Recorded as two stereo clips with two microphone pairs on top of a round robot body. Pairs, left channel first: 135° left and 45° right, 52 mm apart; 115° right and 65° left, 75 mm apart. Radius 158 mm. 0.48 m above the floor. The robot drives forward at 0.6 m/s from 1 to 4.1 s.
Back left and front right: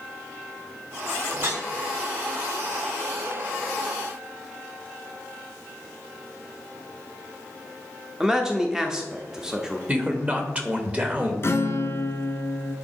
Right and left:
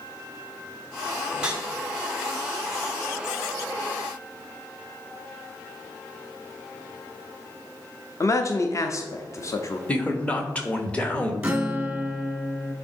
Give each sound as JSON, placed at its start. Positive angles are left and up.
{"t": 1.3, "sound": "a whoosh", "azimuth_deg": -10, "distance_m": 1.8}
{"t": 8.2, "sound": "a man speaking", "azimuth_deg": -130, "distance_m": 0.9}
{"t": 9.9, "sound": "a man speaking", "azimuth_deg": -85, "distance_m": 1.4}
{"t": 11.4, "sound": "a guitar", "azimuth_deg": 145, "distance_m": 1.3}